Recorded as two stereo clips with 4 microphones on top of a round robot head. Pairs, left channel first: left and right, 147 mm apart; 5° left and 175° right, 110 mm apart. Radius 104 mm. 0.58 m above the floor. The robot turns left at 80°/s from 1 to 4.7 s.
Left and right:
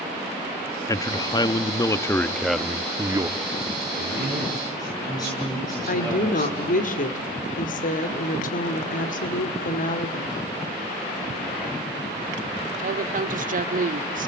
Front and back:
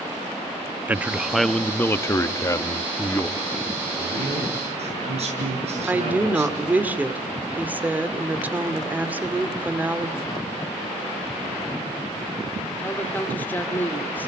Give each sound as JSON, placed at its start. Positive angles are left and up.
{"t": 0.9, "sound": "a man speaking", "azimuth_deg": 120, "distance_m": 0.8}
{"t": 3.9, "sound": "a man speaking", "azimuth_deg": -140, "distance_m": 9.0}
{"t": 5.9, "sound": "a woman speaking", "azimuth_deg": 110, "distance_m": 2.5}
{"t": 12.8, "sound": "a woman speaking", "azimuth_deg": -75, "distance_m": 1.7}